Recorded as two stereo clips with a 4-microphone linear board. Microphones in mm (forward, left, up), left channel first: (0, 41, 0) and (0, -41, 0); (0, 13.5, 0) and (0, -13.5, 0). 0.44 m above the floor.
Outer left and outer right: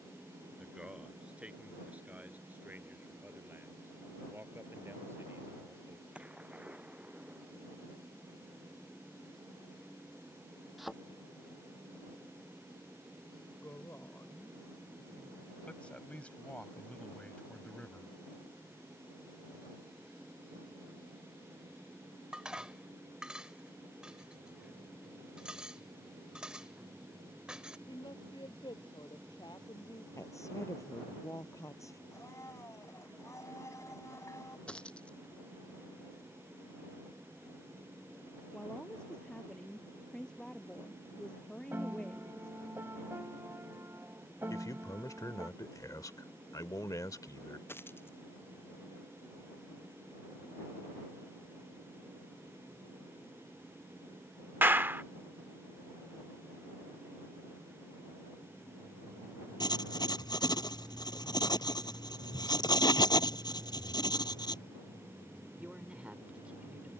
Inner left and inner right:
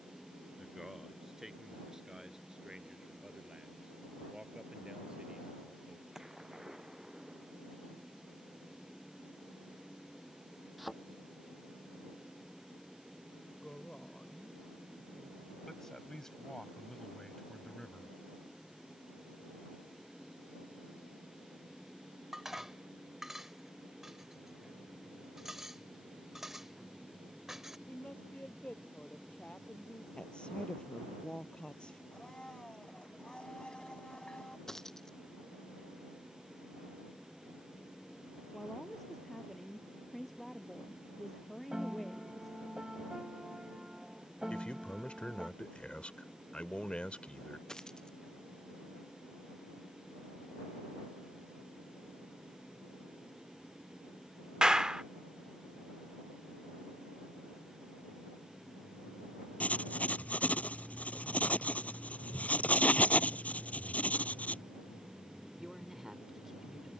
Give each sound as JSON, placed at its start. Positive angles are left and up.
{"t": 0.6, "sound": "a man speaking", "side_deg": -10}
{"t": 6.2, "sound": "a gunshot", "side_deg": -15}
{"t": 10.8, "sound": "a thud", "side_deg": 0}
{"t": 13.6, "sound": "a woman speaking", "side_deg": 35}
{"t": 15.7, "sound": "a man speaking", "side_deg": 15}
{"t": 22.3, "sound": "dishes clattering", "side_deg": -10}
{"t": 27.9, "sound": "a woman speaking", "side_deg": 60}
{"t": 30.2, "sound": "a woman speaking", "side_deg": 40}
{"t": 32.1, "sound": "a blender", "side_deg": 40}
{"t": 34.7, "sound": "a dropped coin", "side_deg": 15}
{"t": 38.5, "sound": "a woman speaking", "side_deg": 10}
{"t": 41.7, "sound": "a piano", "side_deg": -30}
{"t": 44.5, "sound": "a man speaking", "side_deg": 45}
{"t": 47.7, "sound": "a dropped coin", "side_deg": 25}
{"t": 54.6, "sound": "a clap", "side_deg": -25}
{"t": 59.6, "sound": "writing", "side_deg": 60}
{"t": 65.6, "sound": "a man speaking", "side_deg": -15}